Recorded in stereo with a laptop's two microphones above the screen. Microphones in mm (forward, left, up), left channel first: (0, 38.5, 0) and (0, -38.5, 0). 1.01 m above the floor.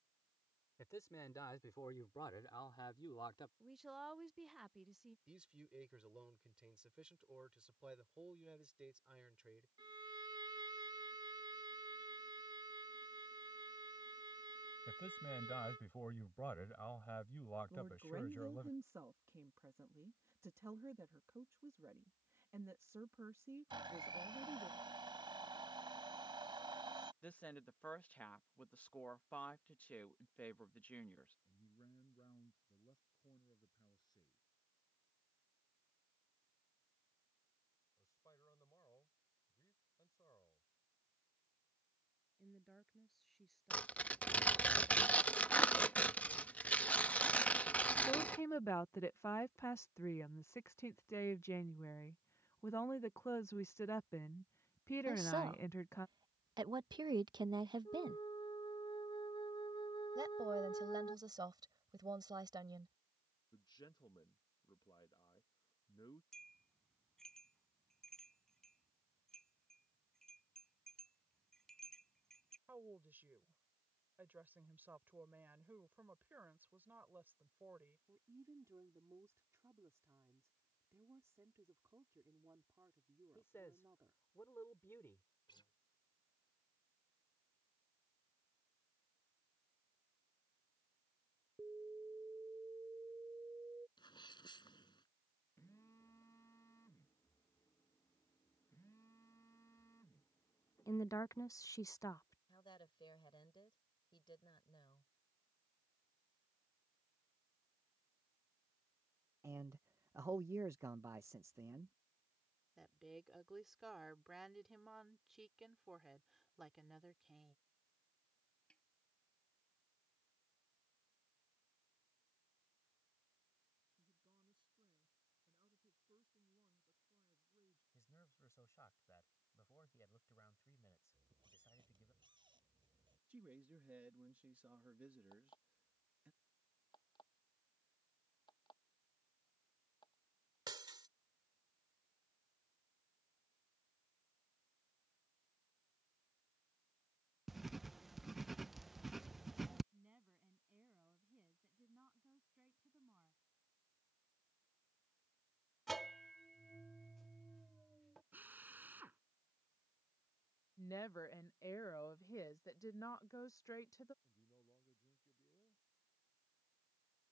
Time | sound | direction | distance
0.8 | a man speaking | 40° left (ahead or behind) | ?
3.6 | a woman speaking | 5° right (ahead or behind) | ?
5.3 | a man speaking | 10° right (ahead or behind) | ?
9.8 | a violin | 65° right (ahead or behind) | ?
14.9 | a man speaking | 25° left (ahead or behind) | ?
17.7 | a woman speaking | 35° right (ahead or behind) | ?
23.7 | a blender | 80° right | ?
27.2 | a woman speaking | 20° left (ahead or behind) | ?
31.4 | a man speaking | 65° left (ahead or behind) | ?
38.0 | a man speaking | 45° left (ahead or behind) | ?
42.4 | a woman speaking | centre (ahead or behind) | ?
43.7 | tearing paper | 15° left (ahead or behind) | ?
48.1 | a woman speaking | 35° left (ahead or behind) | ?
55.1 | a woman speaking | 65° right (ahead or behind) | ?
57.9 | a flute | 85° left | ?
60.1 | a woman speaking | 60° right (ahead or behind) | ?
63.5 | a man speaking | 65° left (ahead or behind) | ?
66.3 | a bell | 10° left (ahead or behind) | ?
72.7 | a woman speaking | 25° right (ahead or behind) | ?
78.1 | a woman speaking | 40° right (ahead or behind) | ?
83.3 | a man speaking | 30° left (ahead or behind) | ?
85.5 | a guitar | 80° left | ?
91.6 | an alarm | 30° right (ahead or behind) | ?
94.0 | a sneeze | 70° left (ahead or behind) | ?
95.6 | a phone buzzing | 35° left (ahead or behind) | ?
100.9 | a woman speaking | 45° left (ahead or behind) | ?
102.5 | a woman speaking | 85° left | ?
109.4 | a man speaking | 35° right (ahead or behind) | ?
112.8 | a woman speaking | 5° right (ahead or behind) | ?
118.7 | a snare drum | 15° left (ahead or behind) | ?
124.0 | a woman speaking | 85° right | ?
127.9 | a man speaking | 40° left (ahead or behind) | ?
131.1 | a squeak | 80° right | ?
133.3 | a man speaking | 20° right (ahead or behind) | ?
135.3 | an alarm clock | 75° left (ahead or behind) | ?
140.7 | breaking glass | 65° right (ahead or behind) | ?
147.5 | writing | centre (ahead or behind) | ?
149.9 | a woman speaking | 15° right (ahead or behind) | ?
155.9 | a bell | centre (ahead or behind) | ?
158.3 | a drill | 20° right (ahead or behind) | ?
160.8 | a woman speaking | 45° left (ahead or behind) | ?
164.2 | a man speaking | 45° left (ahead or behind) | ?